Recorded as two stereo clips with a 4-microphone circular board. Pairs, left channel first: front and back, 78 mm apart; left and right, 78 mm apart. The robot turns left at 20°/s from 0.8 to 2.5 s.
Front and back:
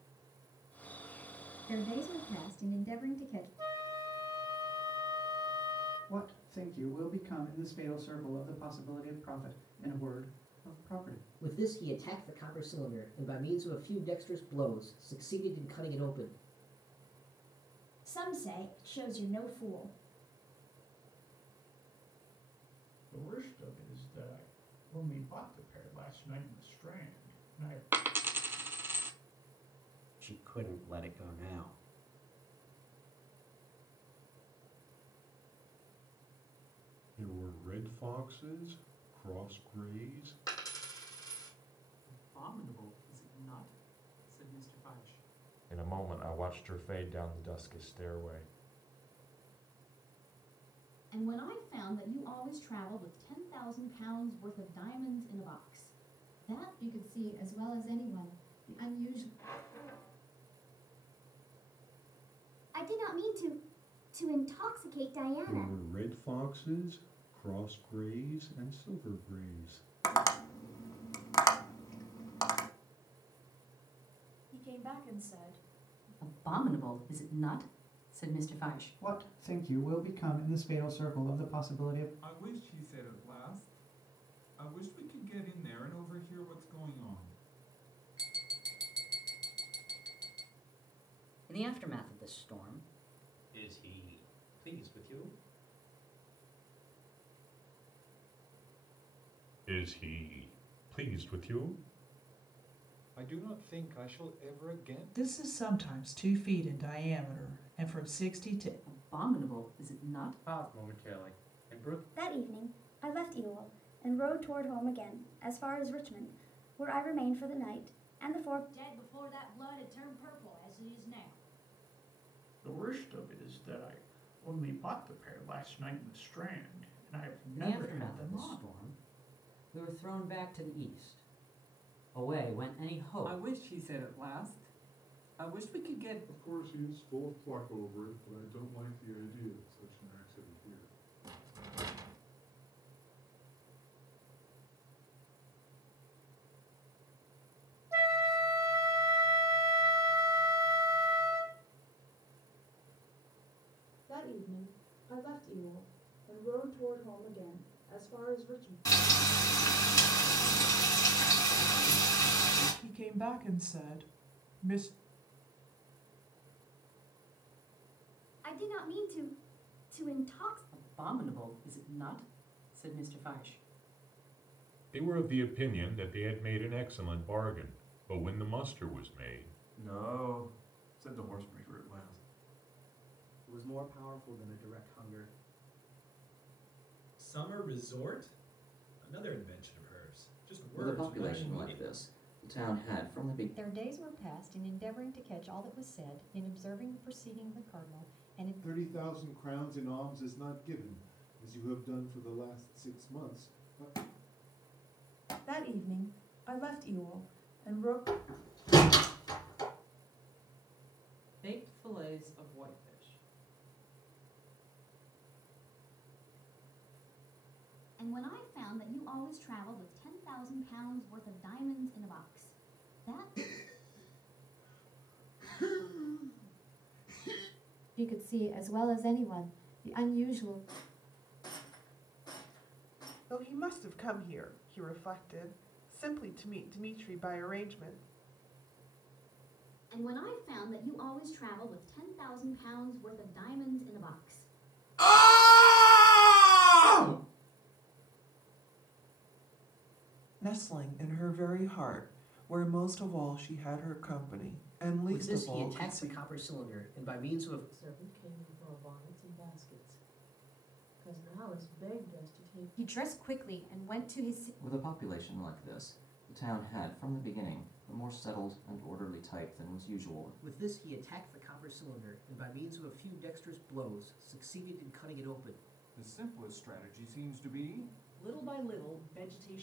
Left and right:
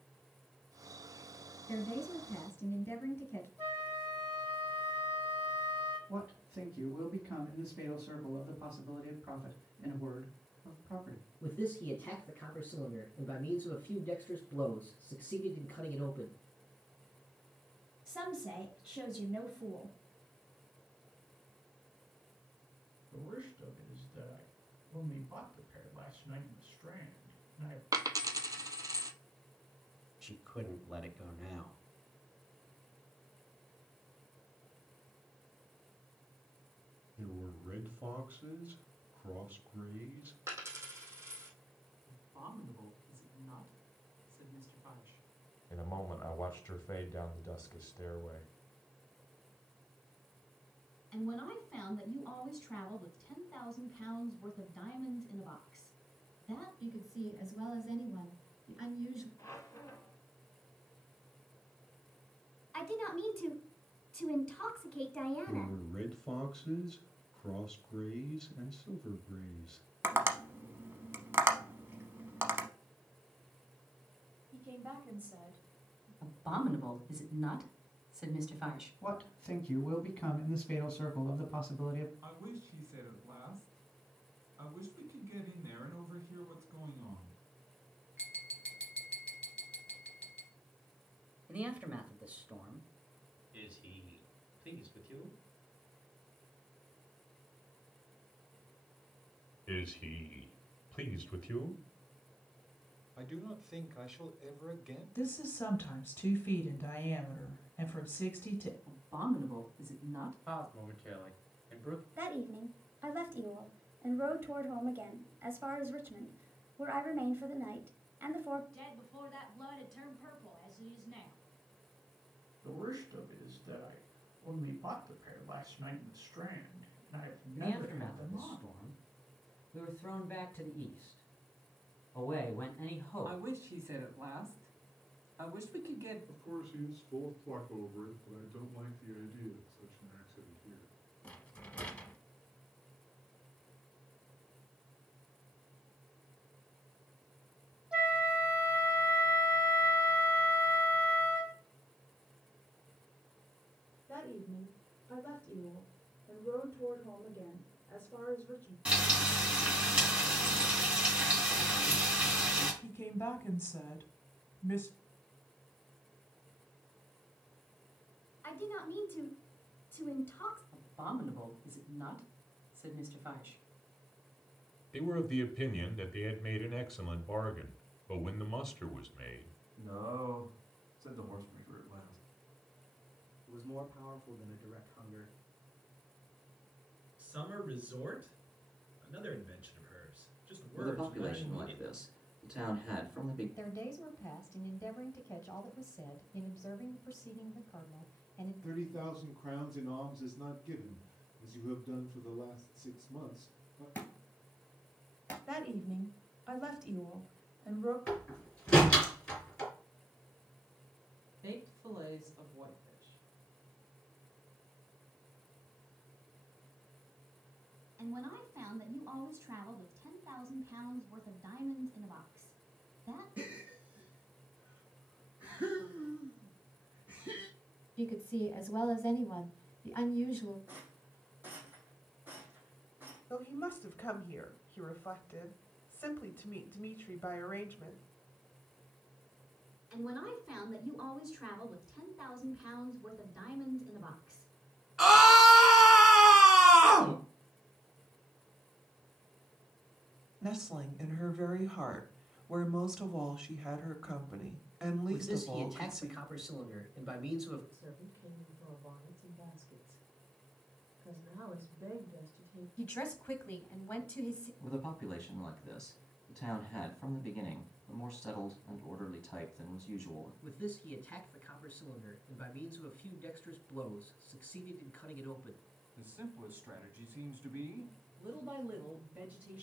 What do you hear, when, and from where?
1.7 s a woman speaking: 50° left, 1.8 m; by 3.5 s 35° left, 1.8 m
3.6 s a flute: 140° right, 2.5 m
6.1 s a man speaking: 20° right, 2 m
11.4 s a man speaking: 25° left, 2 m
18.1 s a woman speaking: 20° right, 2.5 m
23.1 s a man speaking: 15° right, 4 m
27.9 s a dropped coin: 120° right, 0.6 m
30.2 s a man speaking: 175° right, 1.0 m
37.2 s a man speaking: 140° right, 1.2 m
40.5 s a dropped coin: 35° right, 2 m
42.1 s a woman speaking: 35° right, 2.5 m
45.7 s a man speaking: 50° left, 1.0 m
51.1 s a woman speaking: 10° left, 3 m
56.8 s a woman speaking: 5° right, 3.5 m
59.4 s a squeak: 40° left, 1.0 m
62.7 s a woman speaking: 170° left, 1.6 m
65.5 s a man speaking: 15° left, 1.4 m
70.0 s tapping: 30° right, 0.7 m
74.5 s a woman speaking: 135° right, 1.4 m
76.2 s a woman speaking: 10° right, 1.9 m
79.0 s a man speaking: 15° left, 2 m
82.2 s a man speaking: 45° right, 2.5 m
88.2 s tapping: 15° left, 2.5 m
91.5 s a man speaking: 65° right, 0.9 m
93.5 s a man speaking: 20° right, 2 m
99.7 s a man speaking: 115° left, 0.9 m
103.2 s a man speaking: 165° right, 0.9 m
105.2 s a woman speaking: 75° left, 1.1 m
108.9 s a woman speaking: 45° right, 1.9 m
110.5 s a man speaking: 5° left, 1.7 m
112.2 s a woman speaking: 50° right, 1.1 m
118.7 s a woman speaking: 5° left, 2.5 m
122.6 s a man speaking: 85° right, 2 m
127.5 s a man speaking: 20° left, 2 m
133.2 s a man speaking: 130° right, 1.6 m
136.3 s a man speaking: 10° right, 3 m
141.2 s a rattle: 160° left, 0.7 m
147.9 s a flute: 160° right, 1.3 m
154.1 s a woman speaking: 25° left, 3 m
158.8 s frying: 20° right, 2.5 m
162.8 s a woman speaking: 120° left, 1.0 m
168.4 s a woman speaking: 45° left, 1.4 m
170.7 s a woman speaking: 135° right, 1.7 m
174.9 s a man speaking: 165° left, 0.9 m
179.8 s a man speaking: 90° right, 1.9 m
183.5 s a man speaking: 130° right, 2.5 m
187.2 s a man speaking: 20° right, 4 m
190.7 s a man speaking: 10° right, 3 m
193.6 s a woman speaking: 60° left, 1.1 m
198.6 s a man speaking: 5° right, 1.7 m
203.9 s a thud: 25° left, 1.5 m
205.5 s a woman speaking: 15° right, 1.4 m
208.1 s a door slam: 10° left, 3 m
211.4 s a woman speaking: 125° right, 1.6 m
218.0 s a woman speaking: 45° right, 1.6 m
223.4 s a gasp: 20° right, 2 m
228.0 s a woman speaking: 35° left, 1.3 m
230.7 s a rattle: 25° right, 3 m
233.3 s a woman speaking: 50° left, 1.0 m
239.9 s a woman speaking: 15° right, 3.5 m
245.0 s a scream: 5° right, 2.5 m
250.4 s a woman speaking: 15° right, 1.0 m
255.1 s a man speaking: 10° right, 1.5 m
257.7 s a woman speaking: 135° right, 2 m
262.8 s a woman speaking: 25° left, 1.6 m
264.6 s a man speaking: 15° left, 2.5 m
270.4 s a man speaking: 160° left, 1.2 m
276.0 s a man speaking: 150° right, 1.6 m
278.2 s a woman speaking: 45° right, 1.2 m